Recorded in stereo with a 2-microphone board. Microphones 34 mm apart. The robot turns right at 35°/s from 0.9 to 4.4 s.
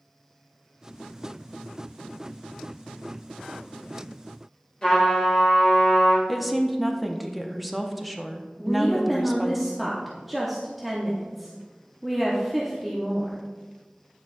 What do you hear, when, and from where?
4.8 s a trumpet: 30° left (ahead or behind), 2 m
6.3 s a woman speaking: centre (ahead or behind), 0.7 m
8.6 s a woman speaking: centre (ahead or behind), 0.9 m